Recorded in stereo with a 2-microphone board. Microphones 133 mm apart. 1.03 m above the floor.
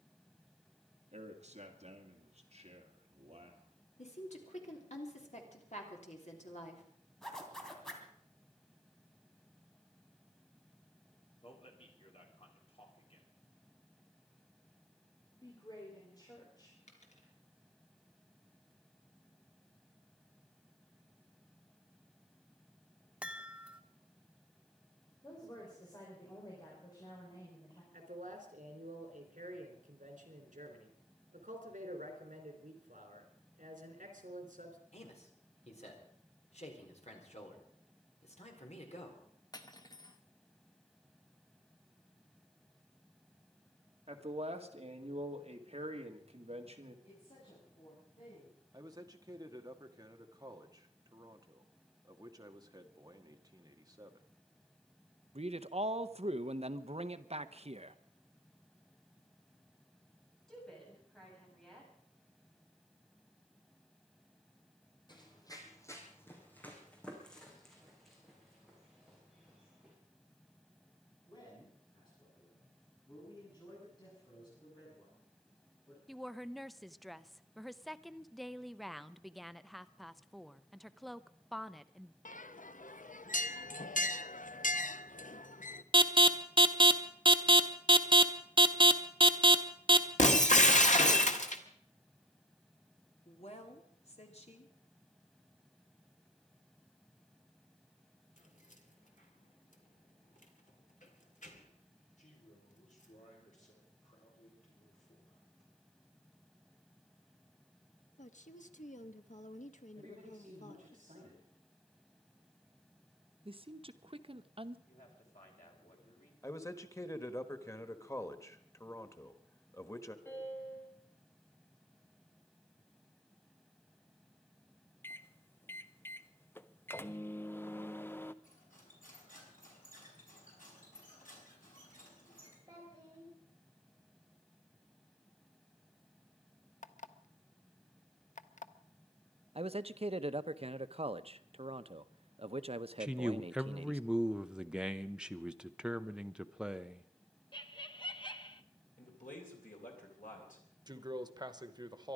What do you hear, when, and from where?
1.1 s a man speaking: 55° right (ahead or behind), 2.0 m; by 3.8 s 50° right (ahead or behind), 3 m
4.0 s a woman speaking: 60° left (ahead or behind), 3 m
7.2 s a zipper: 5° left (ahead or behind), 2.5 m
11.4 s a man speaking: 45° left (ahead or behind), 3 m
15.4 s a woman speaking: 30° left (ahead or behind), 3 m
16.9 s a dropped coin: 60° left (ahead or behind), 3 m
23.2 s a chime: 10° right (ahead or behind), 0.8 m
25.2 s a woman speaking: 30° left (ahead or behind), 4.5 m
27.9 s a man speaking: 75° right (ahead or behind), 4 m
34.9 s a man speaking: 60° left (ahead or behind), 4 m
39.5 s cutlery clinking: 30° left (ahead or behind), 1.1 m
44.1 s a man speaking: 50° right (ahead or behind), 1.9 m
47.0 s a woman speaking: 50° left (ahead or behind), 6.5 m
48.7 s a man speaking: 30° right (ahead or behind), 1.4 m
55.4 s a man speaking: 50° right (ahead or behind), 0.7 m
60.5 s a woman speaking: 5° left (ahead or behind), 7 m
65.1 s running footsteps: 35° left (ahead or behind), 2.5 m; by 69.9 s 10° right (ahead or behind), 6.5 m
71.3 s a man speaking: 35° left (ahead or behind), 7.5 m
76.1 s a woman speaking: centre (ahead or behind), 0.5 m
82.2 s a bell: 80° left, 0.6 m
85.9 s an alarm: 40° right (ahead or behind), 0.9 m
90.2 s breaking glass: 65° left (ahead or behind), 1.5 m
93.2 s a woman speaking: 55° left (ahead or behind), 2.5 m
98.4 s keys jangling: 70° left (ahead or behind), 2.5 m
102.2 s a man speaking: 65° left (ahead or behind), 4.5 m
108.2 s a woman speaking: 70° left (ahead or behind), 1.1 m
110.0 s a man speaking: 70° right (ahead or behind), 4 m
113.5 s a woman speaking: 45° right (ahead or behind), 0.8 m
114.9 s a man speaking: 75° left (ahead or behind), 4.5 m
116.4 s a man speaking: 25° left (ahead or behind), 1.2 m
120.2 s a piano: 20° left (ahead or behind), 5 m
125.0 s a microwave: 15° left (ahead or behind), 0.6 m
128.4 s cutlery clinking: 85° left, 4.5 m
132.7 s a child speaking: 30° right (ahead or behind), 3 m
136.8 s an alarm clock: 65° left (ahead or behind), 0.6 m
139.6 s a man speaking: 50° right (ahead or behind), 0.6 m
143.0 s a man speaking: 5° right (ahead or behind), 0.7 m
147.5 s laughter: 35° left (ahead or behind), 0.9 m
149.0 s a man speaking: 85° left, 3.5 m
150.9 s a man speaking: 30° right (ahead or behind), 1.1 m